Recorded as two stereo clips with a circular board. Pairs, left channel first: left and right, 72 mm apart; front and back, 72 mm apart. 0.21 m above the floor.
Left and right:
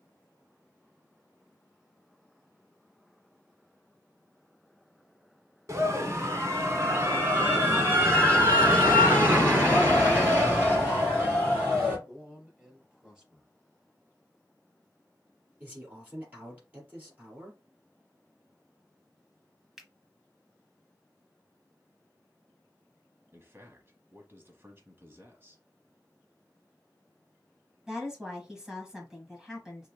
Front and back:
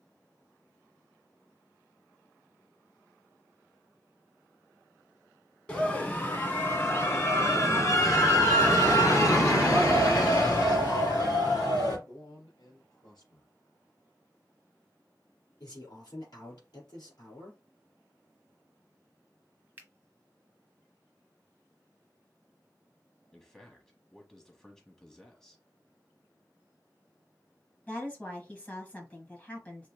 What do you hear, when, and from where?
5.7 s a scream: 65° right, 1.5 m; by 12.0 s 30° right, 4.5 m
12.1 s a man speaking: 15° right, 3.5 m
15.6 s a man speaking: 25° right, 4 m
19.8 s a finger snap: 165° right, 1.0 m
23.3 s a man speaking: 75° right, 1.2 m
27.9 s a woman speaking: 25° right, 1.6 m